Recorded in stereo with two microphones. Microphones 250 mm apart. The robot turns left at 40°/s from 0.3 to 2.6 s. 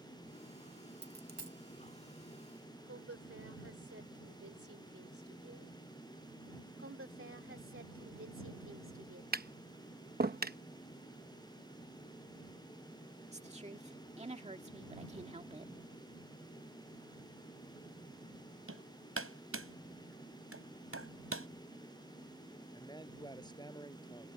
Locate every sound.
1.0 s a dropped coin: 45° right (ahead or behind); by 1.6 s 35° right (ahead or behind)
2.9 s a woman speaking: 70° right (ahead or behind)
6.8 s a woman speaking: 65° right (ahead or behind)
9.3 s tapping: 40° right (ahead or behind)
13.3 s a woman speaking: 30° right (ahead or behind)
18.7 s hammering: 70° right (ahead or behind)
22.7 s a man speaking: 20° left (ahead or behind)